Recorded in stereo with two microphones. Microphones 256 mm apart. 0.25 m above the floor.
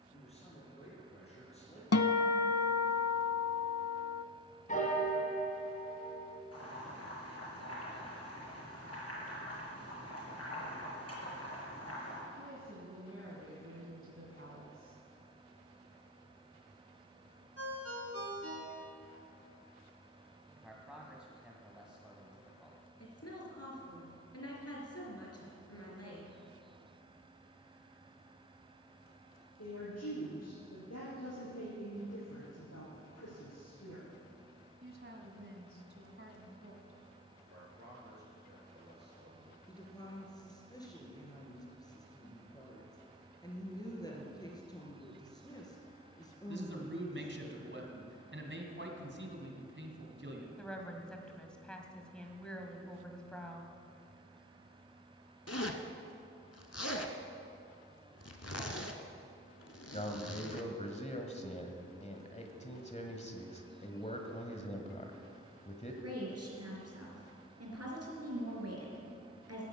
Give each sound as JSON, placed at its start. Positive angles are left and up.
{"t": 0.1, "sound": "a man speaking", "side_deg": 25, "distance_m": 6.0}
{"t": 1.9, "sound": "a guitar", "side_deg": 70, "distance_m": 0.7}
{"t": 4.7, "sound": "a piano", "side_deg": 30, "distance_m": 2.0}
{"t": 6.5, "sound": "boiling", "side_deg": 75, "distance_m": 5.5}
{"t": 12.3, "sound": "a woman speaking", "side_deg": -60, "distance_m": 2.5}
{"t": 17.6, "sound": "a ringtone", "side_deg": -65, "distance_m": 2.0}
{"t": 20.5, "sound": "a man speaking", "side_deg": -5, "distance_m": 1.6}
{"t": 23.0, "sound": "a woman speaking", "side_deg": 70, "distance_m": 4.0}
{"t": 29.6, "sound": "a woman speaking", "side_deg": 80, "distance_m": 6.0}
{"t": 34.8, "sound": "a woman speaking", "side_deg": -50, "distance_m": 1.6}
{"t": 37.4, "sound": "a man speaking", "side_deg": -45, "distance_m": 5.5}
{"t": 39.7, "sound": "a woman speaking", "side_deg": 15, "distance_m": 3.5}
{"t": 46.5, "sound": "a man speaking", "side_deg": -50, "distance_m": 2.0}
{"t": 50.6, "sound": "a woman speaking", "side_deg": 5, "distance_m": 1.8}
{"t": 55.5, "sound": "a zipper", "side_deg": 70, "distance_m": 1.2}
{"t": 59.9, "sound": "a man speaking", "side_deg": 25, "distance_m": 1.5}
{"t": 66.0, "sound": "a woman speaking", "side_deg": -75, "distance_m": 4.0}